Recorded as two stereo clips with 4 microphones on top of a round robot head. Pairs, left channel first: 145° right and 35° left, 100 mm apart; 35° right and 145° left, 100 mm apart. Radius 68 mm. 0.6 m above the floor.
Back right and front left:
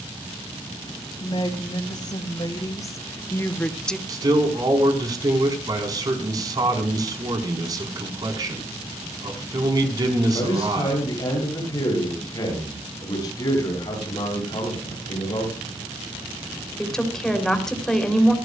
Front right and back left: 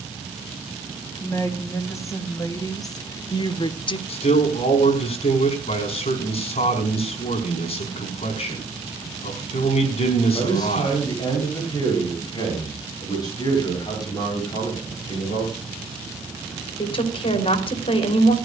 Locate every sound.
1.2 s a woman speaking: 100° right, 3.5 m; by 4.0 s 55° right, 1.2 m
4.1 s a man speaking: 15° right, 5 m
10.3 s a man speaking: 85° right, 10 m
16.8 s a woman speaking: 60° right, 3 m